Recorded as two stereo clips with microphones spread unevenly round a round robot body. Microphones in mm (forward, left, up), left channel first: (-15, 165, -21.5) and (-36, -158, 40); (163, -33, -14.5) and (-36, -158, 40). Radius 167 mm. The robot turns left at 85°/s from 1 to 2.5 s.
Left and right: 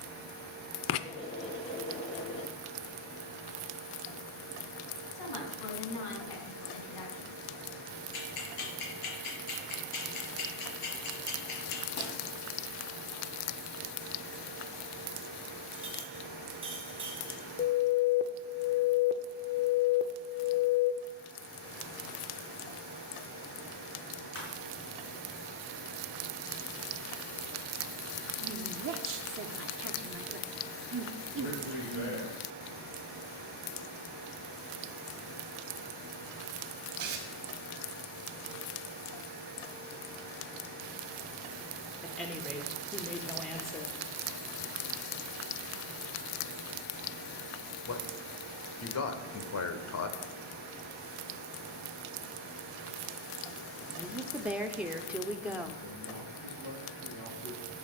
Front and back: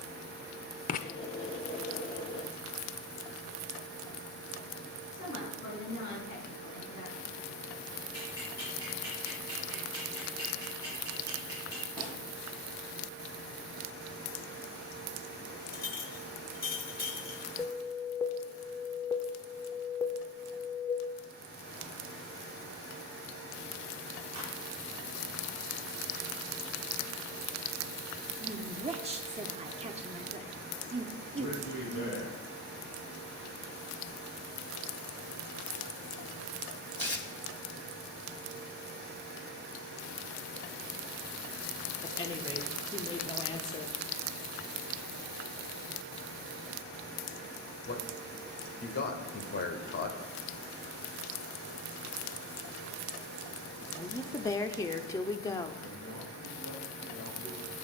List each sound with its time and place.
0.9 s writing: 65° left, 0.6 m; by 1.1 s 60° left, 0.6 m
5.1 s a woman speaking: 90° left, 3.5 m
8.1 s ticking: 110° left, 5.5 m
12.0 s a snare drum: 115° left, 3.5 m
15.7 s a clink: 15° right, 1.7 m
17.6 s an alarm: 85° left, 0.7 m
24.4 s crushing: 140° left, 6 m
28.4 s a woman speaking: 90° right, 0.7 m
31.3 s a man speaking: 80° left, 4.5 m
37.0 s tearing paper: 45° right, 2 m
42.0 s a woman speaking: 20° left, 0.9 m
47.9 s a man speaking: 65° left, 1.2 m
53.8 s a woman speaking: 10° left, 0.7 m
55.8 s a man speaking: 85° left, 6.5 m